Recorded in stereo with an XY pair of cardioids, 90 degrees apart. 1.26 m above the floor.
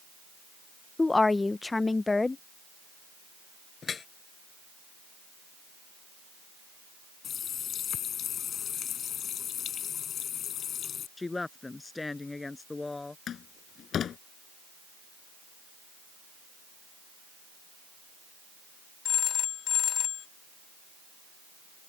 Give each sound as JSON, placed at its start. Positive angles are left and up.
{"t": 1.0, "sound": "a woman speaking", "azimuth_deg": 25}
{"t": 3.8, "sound": "dripping", "azimuth_deg": 50}
{"t": 7.2, "sound": "a running tap", "azimuth_deg": 70}
{"t": 11.2, "sound": "a woman speaking", "azimuth_deg": 20}
{"t": 13.3, "sound": "a door slam", "azimuth_deg": 65}
{"t": 19.1, "sound": "a phone ringing", "azimuth_deg": 65}